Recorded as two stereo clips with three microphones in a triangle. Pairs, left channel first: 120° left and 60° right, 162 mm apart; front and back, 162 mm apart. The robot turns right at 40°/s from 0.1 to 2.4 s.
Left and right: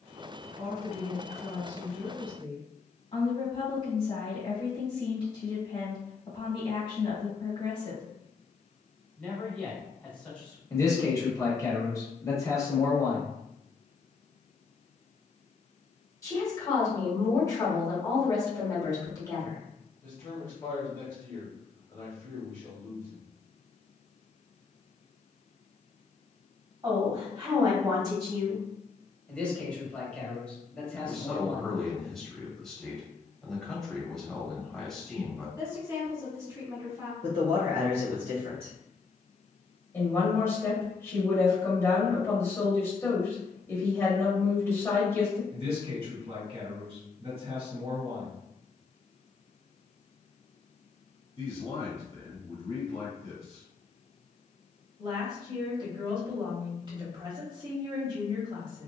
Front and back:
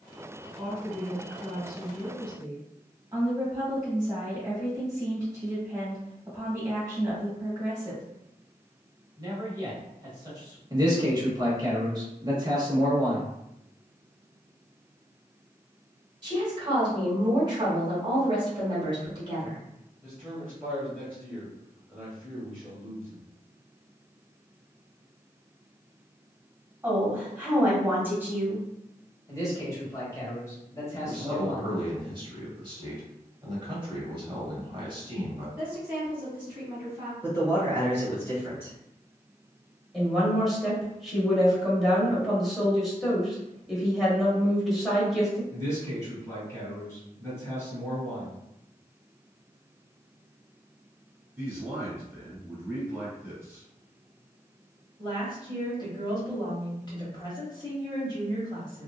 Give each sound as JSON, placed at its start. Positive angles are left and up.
{"t": 0.6, "sound": "a woman speaking", "azimuth_deg": -100, "distance_m": 1.9}
{"t": 3.1, "sound": "a woman speaking", "azimuth_deg": 125, "distance_m": 1.4}
{"t": 9.2, "sound": "a man speaking", "azimuth_deg": -170, "distance_m": 1.3}
{"t": 10.7, "sound": "a man speaking", "azimuth_deg": 160, "distance_m": 1.0}
{"t": 16.2, "sound": "a woman speaking", "azimuth_deg": 165, "distance_m": 1.6}
{"t": 20.0, "sound": "a man speaking", "azimuth_deg": 75, "distance_m": 1.6}
{"t": 26.8, "sound": "a woman speaking", "azimuth_deg": -110, "distance_m": 1.8}
{"t": 29.3, "sound": "a man speaking", "azimuth_deg": 45, "distance_m": 1.2}
{"t": 30.9, "sound": "a man speaking", "azimuth_deg": -155, "distance_m": 1.1}
{"t": 35.6, "sound": "a woman speaking", "azimuth_deg": -115, "distance_m": 1.9}
{"t": 37.2, "sound": "a man speaking", "azimuth_deg": -70, "distance_m": 1.4}
{"t": 39.9, "sound": "a woman speaking", "azimuth_deg": 90, "distance_m": 1.2}
{"t": 45.5, "sound": "a man speaking", "azimuth_deg": -60, "distance_m": 1.8}
{"t": 51.4, "sound": "a man speaking", "azimuth_deg": 115, "distance_m": 1.7}
{"t": 55.0, "sound": "a woman speaking", "azimuth_deg": -35, "distance_m": 1.3}